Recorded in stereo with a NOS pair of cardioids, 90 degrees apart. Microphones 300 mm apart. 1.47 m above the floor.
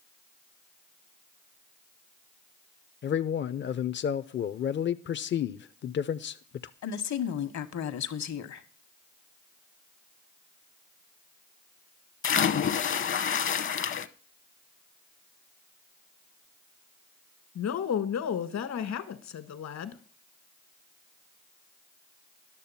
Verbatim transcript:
Every one of himself will readily perceive the difference between... And the signaling apparatus was here. No, no, that I haven't, said the lad.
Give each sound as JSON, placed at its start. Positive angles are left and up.
{"t": 3.0, "sound": "a man speaking", "azimuth_deg": 40, "distance_m": 0.5}
{"t": 6.8, "sound": "a woman speaking", "azimuth_deg": 65, "distance_m": 1.4}
{"t": 12.2, "sound": "a splash", "azimuth_deg": 40, "distance_m": 0.9}
{"t": 17.6, "sound": "a woman speaking", "azimuth_deg": 60, "distance_m": 1.6}